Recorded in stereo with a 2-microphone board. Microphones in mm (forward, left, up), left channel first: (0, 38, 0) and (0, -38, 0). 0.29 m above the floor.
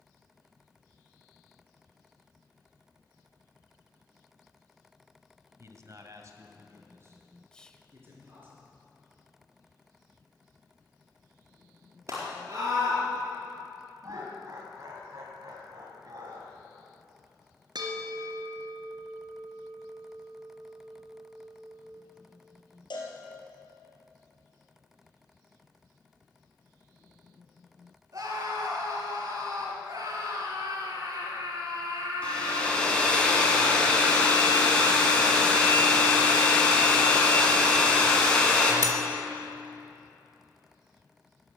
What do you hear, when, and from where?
5.6 s a man speaking: 40° right (ahead or behind), 1.5 m; by 8.5 s 30° right (ahead or behind), 5 m
7.5 s whispering: 10° left (ahead or behind), 1.0 m
12.1 s a scream: 40° right (ahead or behind), 4 m
14.0 s laughter: 50° right (ahead or behind), 2.0 m
17.8 s a bell: 70° right (ahead or behind), 2 m
22.9 s a cowbell: 75° left (ahead or behind), 3 m
28.1 s a scream: 45° right (ahead or behind), 3 m
32.2 s a hair dryer: 15° left (ahead or behind), 3.5 m
38.8 s cutlery clinking: 50° right (ahead or behind), 1.2 m